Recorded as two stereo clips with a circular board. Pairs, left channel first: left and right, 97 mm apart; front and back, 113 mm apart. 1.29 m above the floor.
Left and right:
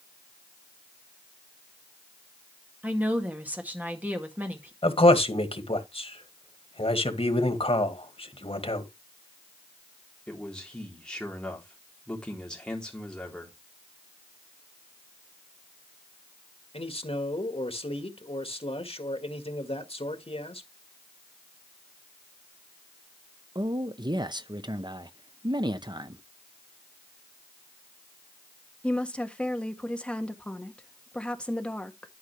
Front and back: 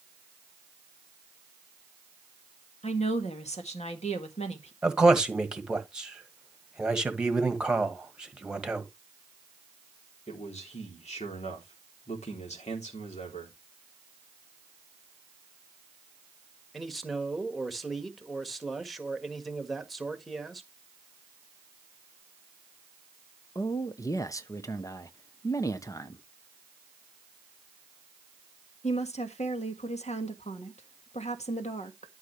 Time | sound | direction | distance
2.8 | a woman speaking | 15° right | 2 m
4.8 | a man speaking | 95° left | 1.6 m
10.3 | a man speaking | 10° left | 3.5 m
16.7 | a man speaking | 90° left | 1.6 m
23.6 | a man speaking | 55° right | 0.8 m
28.8 | a woman speaking | 10° left | 1.5 m